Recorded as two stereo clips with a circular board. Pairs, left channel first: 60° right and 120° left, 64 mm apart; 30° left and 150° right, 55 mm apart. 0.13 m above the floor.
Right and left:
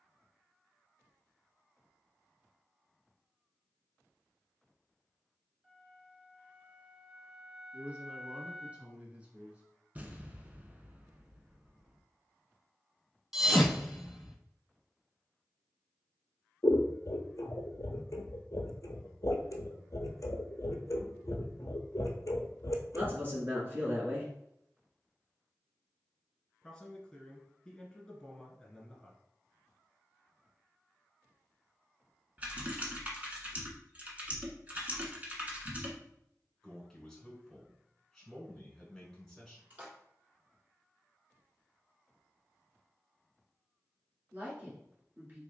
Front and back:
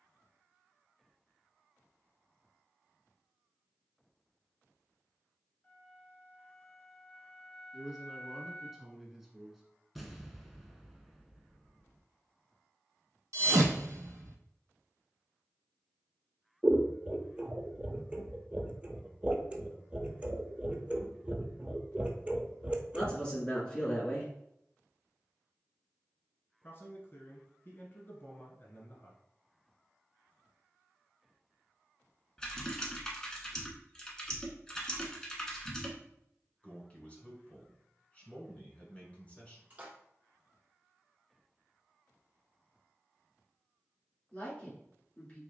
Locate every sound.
5.6 s a flute: 65° left, 1.5 m
7.7 s a man speaking: 140° left, 1.3 m
9.9 s an explosion: 125° left, 0.7 m
13.3 s a thud: 155° right, 0.7 m
16.6 s scissors: 85° right, 0.8 m
22.9 s a man speaking: 95° left, 1.9 m
26.6 s a man speaking: 10° left, 1.4 m
32.4 s typing on a keyboard: 95° left, 1.1 m
36.6 s a man speaking: 15° left, 1.4 m
39.7 s a splash: 170° left, 1.6 m
44.3 s a woman speaking: 80° left, 2 m